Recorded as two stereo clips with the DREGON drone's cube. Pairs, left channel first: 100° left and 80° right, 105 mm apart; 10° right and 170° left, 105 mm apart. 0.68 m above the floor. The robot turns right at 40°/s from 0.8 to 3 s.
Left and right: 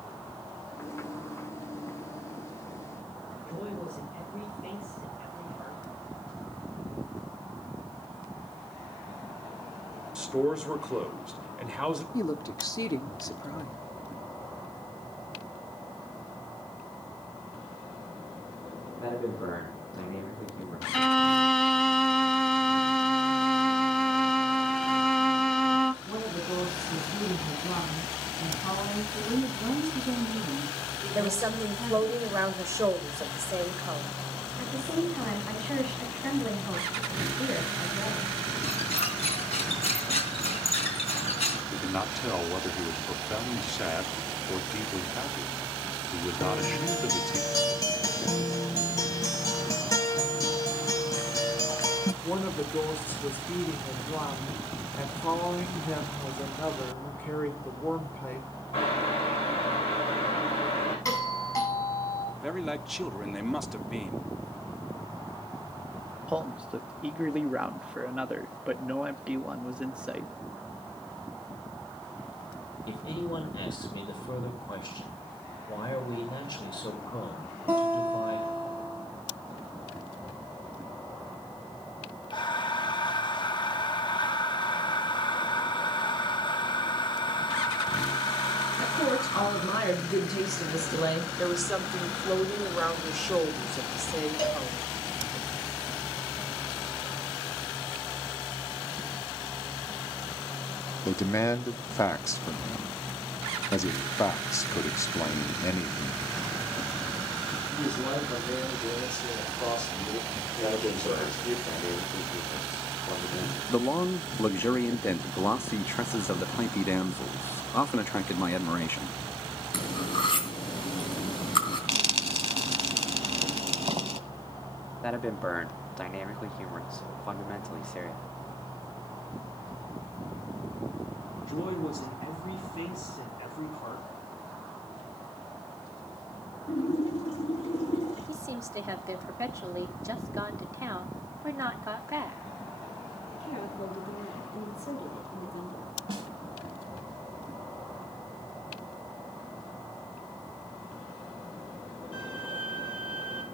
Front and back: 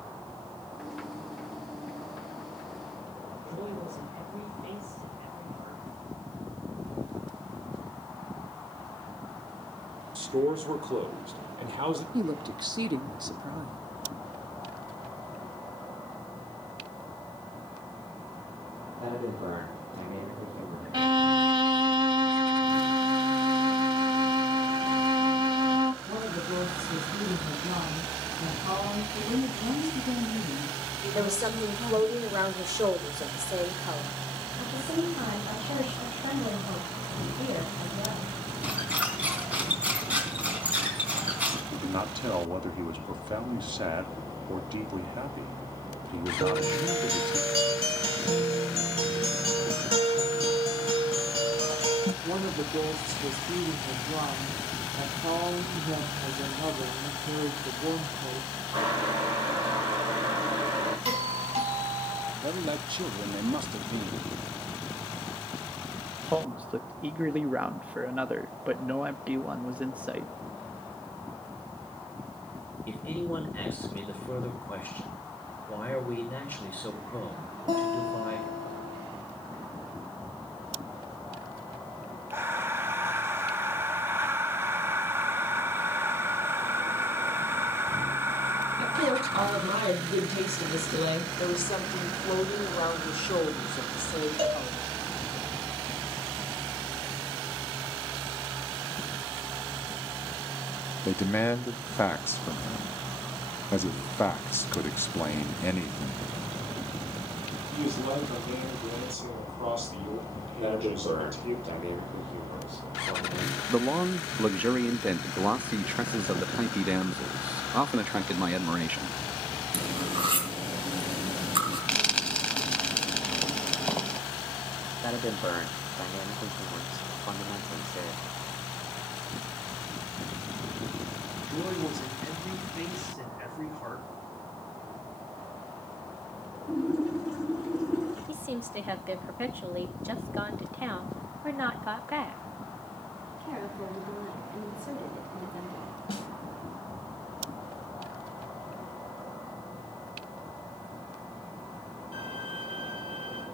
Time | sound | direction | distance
3.5 | a man speaking | straight behind | 8 m
10.2 | a man speaking | 160° right | 2 m
12.1 | a woman speaking | 140° left | 1.0 m
19.0 | a man speaking | 150° left | 5 m
20.9 | a violin | 175° right | 0.7 m
26.0 | a woman speaking | 155° left | 5.5 m
29.1 | a woman speaking | straight behind | 9 m
31.1 | a woman speaking | 140° right | 2 m
34.6 | a woman speaking | 175° right | 5.5 m
38.6 | a squeak | 95° left | 3.5 m
41.7 | a man speaking | 170° right | 1.6 m
46.4 | a guitar | 155° left | 1.0 m
52.2 | a woman speaking | 170° left | 2.5 m
58.7 | boiling | 125° left | 10 m
61.0 | a doorbell | 160° left | 7.5 m
62.4 | a man speaking | 165° right | 0.9 m
66.3 | a man speaking | 140° right | 0.6 m
72.9 | a man speaking | 60° left | 2.5 m
77.7 | a guitar | 150° right | 7 m
82.3 | breathing | 110° left | 0.6 m
88.8 | a woman speaking | 155° left | 7 m
91.4 | a woman speaking | 10° left | 2 m
94.4 | a cowbell | 145° left | 2.5 m
101.0 | a man speaking | 50° left | 0.8 m
107.7 | a man speaking | straight behind | 6.5 m
110.6 | a man speaking | 160° left | 9.5 m
113.7 | a man speaking | 115° left | 0.5 m
119.7 | cutlery clinking | 135° left | 3 m
121.9 | frying | 90° right | 1.2 m
125.0 | a man speaking | 25° left | 1.1 m
131.5 | a man speaking | 80° left | 5 m
136.7 | a splash | 85° left | 7.5 m
138.3 | a woman speaking | 130° right | 1.3 m
143.4 | a woman speaking | 95° left | 6.5 m
146.1 | a snare drum | 45° right | 1.7 m
152.1 | a violin | 135° left | 5 m